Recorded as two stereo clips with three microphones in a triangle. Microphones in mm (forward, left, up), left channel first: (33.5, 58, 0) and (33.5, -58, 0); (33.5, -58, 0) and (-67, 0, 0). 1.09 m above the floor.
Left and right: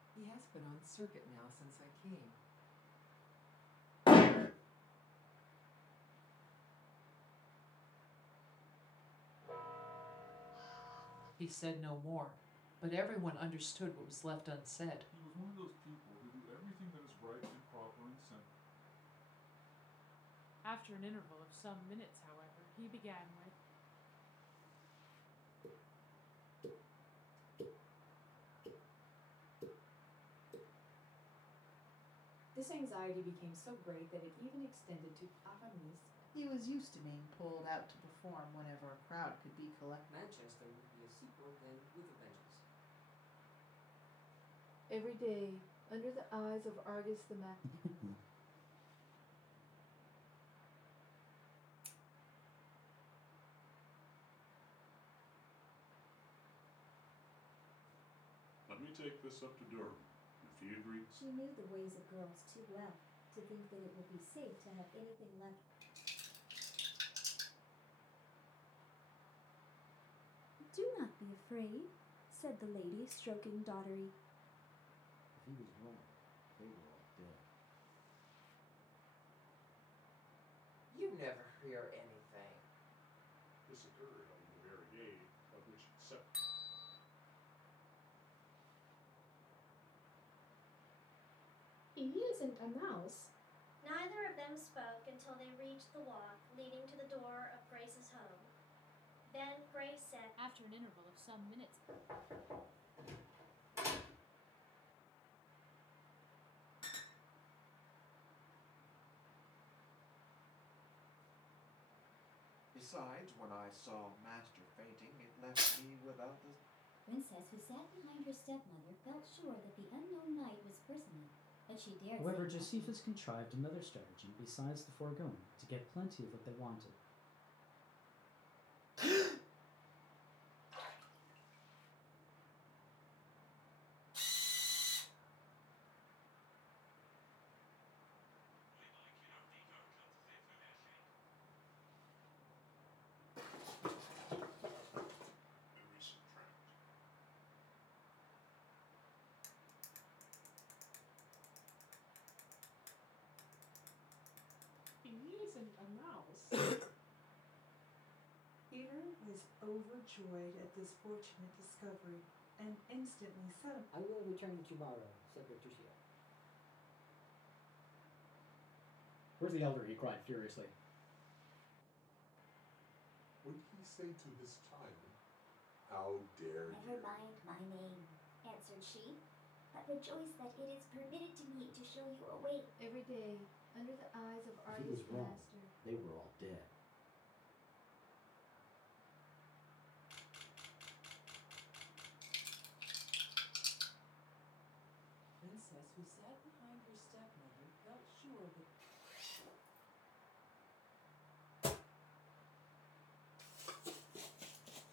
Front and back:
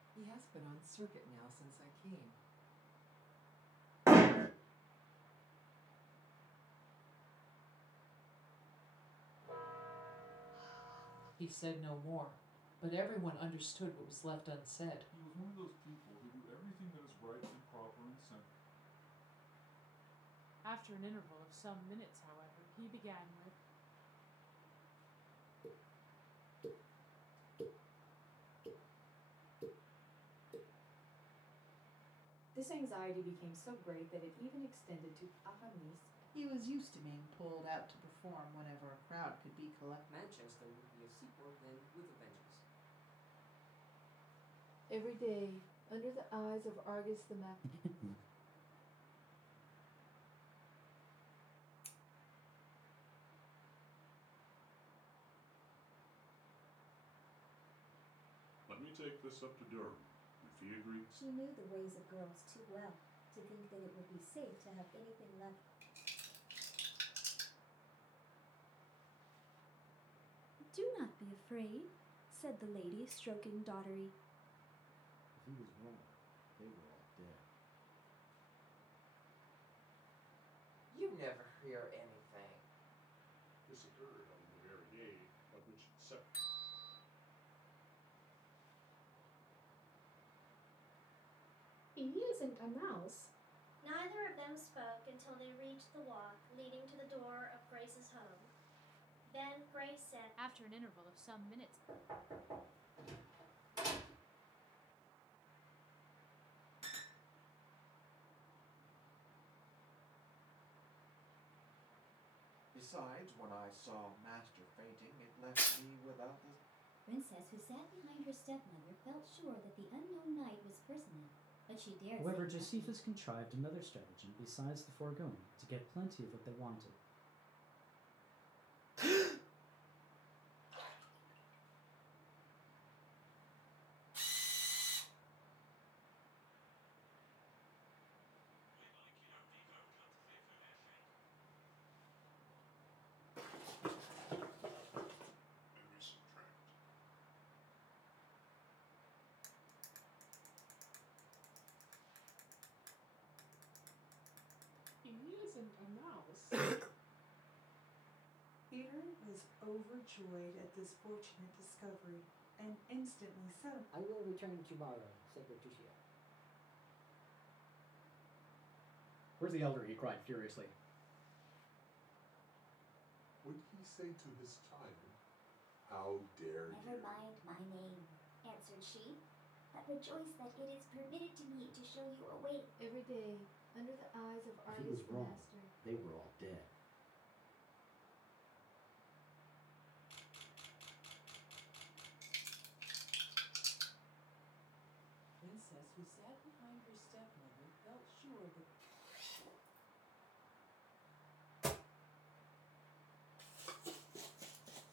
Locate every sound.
0.1 s a woman speaking: 100° left, 1.3 m; by 2.4 s 145° right, 2.5 m
4.1 s hammering: 100° left, 0.7 m
9.4 s a bell: 175° right, 2.5 m
11.4 s a woman speaking: straight ahead, 0.9 m
15.1 s a man speaking: 75° right, 1.0 m
17.4 s a snare drum: 170° left, 1.3 m
20.6 s a woman speaking: 150° left, 0.6 m
25.6 s a pop: 140° right, 1.0 m
32.5 s a woman speaking: 145° right, 1.8 m
36.3 s a woman speaking: 135° left, 1.1 m
40.1 s a man speaking: 140° right, 2.5 m
44.9 s a woman speaking: 170° right, 2 m
47.6 s breathing: 120° right, 0.5 m
51.8 s scissors: 55° right, 0.6 m
58.7 s a man speaking: 175° left, 1.7 m
61.1 s a woman speaking: 135° right, 2.5 m
65.8 s a crack: 140° right, 1.3 m
70.6 s a woman speaking: 55° left, 0.6 m
73.1 s scissors: 175° left, 2.5 m
75.4 s a man speaking: 120° left, 0.8 m
80.9 s a woman speaking: 150° right, 2.5 m
83.7 s a man speaking: 155° right, 2 m
86.3 s a bell: 175° right, 2 m
92.0 s a woman speaking: 40° left, 0.8 m
93.8 s a woman speaking: 175° right, 3 m
100.4 s a woman speaking: 125° right, 0.5 m
101.9 s knocking: 155° right, 2.5 m
106.8 s a clink: 135° left, 0.9 m
112.7 s a man speaking: 175° right, 1.8 m
115.5 s tearing paper: 95° right, 0.7 m
117.1 s a woman speaking: 130° left, 1.4 m
122.2 s a man speaking: 115° left, 0.6 m
129.0 s a gasp: 145° right, 0.6 m
130.7 s a splash: 175° right, 1.4 m
134.1 s a drill: 135° right, 1.8 m
138.7 s whispering: 170° right, 1.6 m
143.4 s running footsteps: 135° right, 2.5 m
145.8 s a man speaking: 145° right, 2.5 m
149.4 s cutlery clinking: 100° left, 0.7 m
155.0 s a woman speaking: 165° right, 1.9 m
156.5 s a cough: 75° left, 0.5 m
158.7 s a woman speaking: 140° right, 2.5 m
163.9 s a man speaking: 105° left, 1.3 m
169.4 s a man speaking: 75° left, 0.9 m
173.4 s a man speaking: 155° right, 2.0 m
176.7 s a woman speaking: 155° right, 2.5 m
182.8 s a woman speaking: 170° left, 2.5 m
184.7 s a man speaking: 135° right, 2 m
190.1 s a camera shutter: 10° right, 1.0 m
192.2 s a crack: 100° left, 0.8 m
195.4 s a woman speaking: 145° right, 1.9 m
198.8 s a zipper: straight behind, 2.5 m
201.6 s an alarm: 60° left, 0.8 m
203.4 s running footsteps: 140° right, 1.9 m; by 204.9 s 170° left, 1.4 m